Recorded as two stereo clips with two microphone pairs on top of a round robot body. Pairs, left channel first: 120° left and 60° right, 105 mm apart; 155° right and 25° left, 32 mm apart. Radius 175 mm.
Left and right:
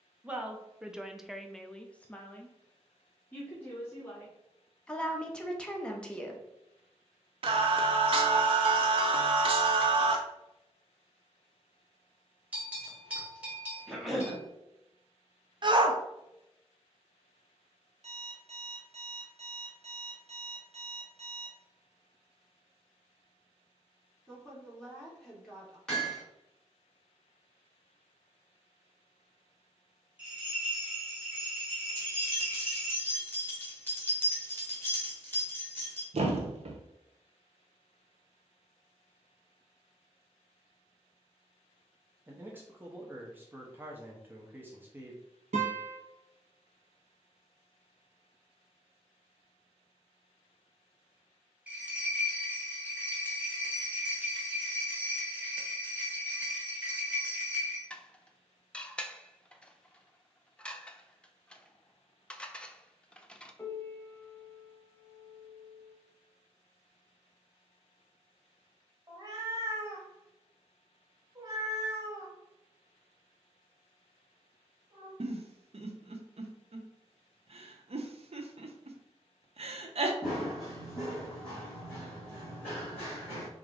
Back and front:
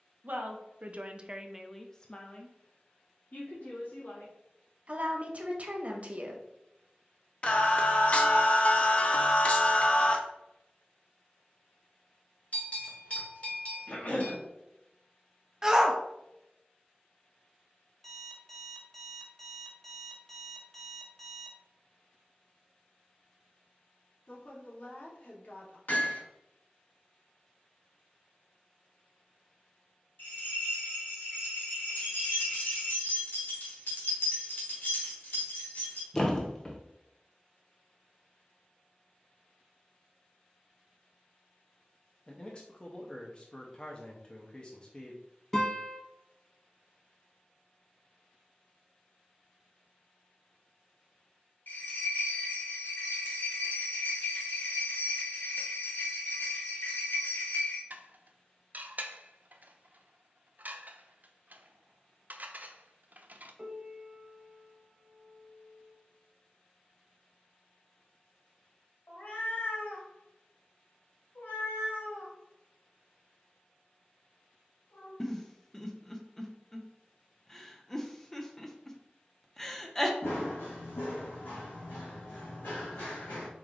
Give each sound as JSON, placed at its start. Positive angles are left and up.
{"t": 0.2, "sound": "a woman speaking", "azimuth_deg": 15, "distance_m": 1.1}
{"t": 4.9, "sound": "a woman speaking", "azimuth_deg": 40, "distance_m": 1.1}
{"t": 7.4, "sound": "singing", "azimuth_deg": -100, "distance_m": 0.5}
{"t": 12.5, "sound": "a bell", "azimuth_deg": -135, "distance_m": 2.0}
{"t": 13.9, "sound": "a cough", "azimuth_deg": -150, "distance_m": 1.6}
{"t": 15.6, "sound": "a shout", "azimuth_deg": -45, "distance_m": 0.8}
{"t": 18.0, "sound": "an alarm clock", "azimuth_deg": -65, "distance_m": 1.6}
{"t": 24.3, "sound": "a woman speaking", "azimuth_deg": -155, "distance_m": 2.5}
{"t": 25.9, "sound": "hammering", "azimuth_deg": -160, "distance_m": 2.0}
{"t": 30.2, "sound": "a bell", "azimuth_deg": -135, "distance_m": 2.0}
{"t": 32.0, "sound": "keys jangling", "azimuth_deg": -170, "distance_m": 2.0}
{"t": 36.1, "sound": "a thud", "azimuth_deg": -80, "distance_m": 0.7}
{"t": 42.3, "sound": "a man speaking", "azimuth_deg": -120, "distance_m": 1.0}
{"t": 45.5, "sound": "a guitar", "azimuth_deg": -70, "distance_m": 1.0}
{"t": 51.7, "sound": "a bell", "azimuth_deg": -140, "distance_m": 1.3}
{"t": 57.9, "sound": "dishes clattering", "azimuth_deg": 40, "distance_m": 0.6}
{"t": 63.6, "sound": "a piano", "azimuth_deg": 70, "distance_m": 1.1}
{"t": 69.1, "sound": "a cat meowing", "azimuth_deg": -120, "distance_m": 0.9}
{"t": 75.2, "sound": "a giggle", "azimuth_deg": -75, "distance_m": 0.8}
{"t": 80.2, "sound": "running footsteps", "azimuth_deg": -150, "distance_m": 1.1}